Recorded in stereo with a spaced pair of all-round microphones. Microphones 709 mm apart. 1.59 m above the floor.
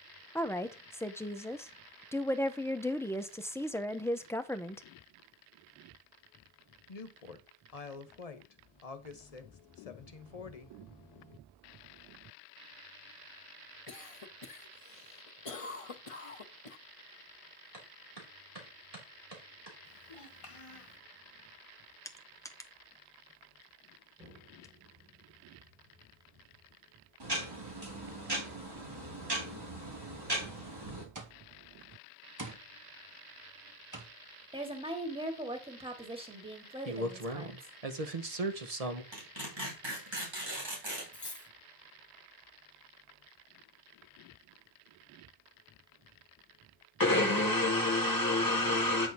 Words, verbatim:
"All right," said Jesus. "Do whatever your duty is to Caesar and his government." Newport, Isle of Wight, August sixth, seventeen forty. There's a mighty miracle-working proposition being floated in these cards. He looked round, as if in search of some...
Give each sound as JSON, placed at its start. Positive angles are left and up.
{"t": 0.3, "sound": "a woman speaking", "side_deg": 5, "distance_m": 0.5}
{"t": 6.9, "sound": "a woman speaking", "side_deg": 60, "distance_m": 1.0}
{"t": 13.9, "sound": "a cough", "side_deg": 50, "distance_m": 0.9}
{"t": 17.7, "sound": "a clap", "side_deg": -55, "distance_m": 2.5}
{"t": 19.9, "sound": "a child speaking", "side_deg": 50, "distance_m": 1.2}
{"t": 22.1, "sound": "crushing", "side_deg": 5, "distance_m": 0.5}
{"t": 24.2, "sound": "an explosion", "side_deg": -15, "distance_m": 2.5}
{"t": 27.2, "sound": "ticking", "side_deg": -35, "distance_m": 2.5}
{"t": 31.1, "sound": "an alarm clock", "side_deg": -25, "distance_m": 1.0}
{"t": 34.5, "sound": "a woman speaking", "side_deg": -10, "distance_m": 1.6}
{"t": 36.9, "sound": "a man speaking", "side_deg": -55, "distance_m": 1.1}
{"t": 39.1, "sound": "tearing paper", "side_deg": -40, "distance_m": 4.0}
{"t": 41.1, "sound": "cutlery clinking", "side_deg": 35, "distance_m": 0.9}
{"t": 47.0, "sound": "a blender", "side_deg": 30, "distance_m": 1.7}